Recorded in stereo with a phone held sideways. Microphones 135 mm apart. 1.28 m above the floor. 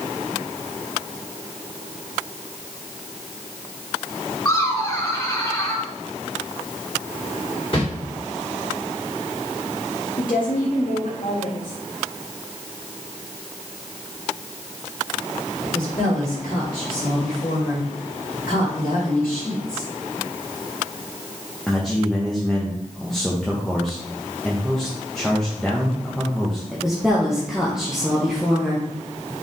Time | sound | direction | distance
4.5 | laughter | 25° left (ahead or behind) | 2.5 m
7.7 | a whoosh | 40° left (ahead or behind) | 3 m
10.2 | a woman speaking | 75° left (ahead or behind) | 2.5 m
15.6 | a woman speaking | 80° left | 3.5 m
21.7 | a man speaking | 5° left (ahead or behind) | 1.3 m
26.7 | a woman speaking | 5° right (ahead or behind) | 1.4 m